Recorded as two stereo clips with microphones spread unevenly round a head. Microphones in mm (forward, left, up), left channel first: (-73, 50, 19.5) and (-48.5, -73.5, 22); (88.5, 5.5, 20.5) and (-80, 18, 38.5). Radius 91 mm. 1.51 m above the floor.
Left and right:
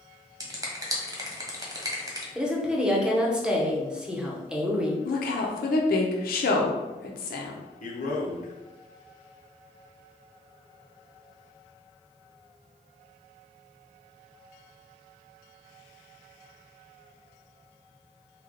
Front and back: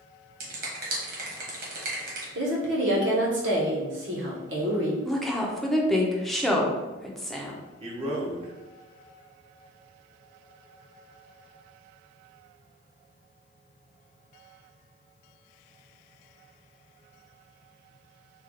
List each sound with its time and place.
0.4 s a finger snap: 145° right, 1.1 m
2.4 s a woman speaking: 160° right, 1.0 m
5.0 s a woman speaking: 85° left, 0.7 m
7.8 s a man speaking: 115° left, 1.1 m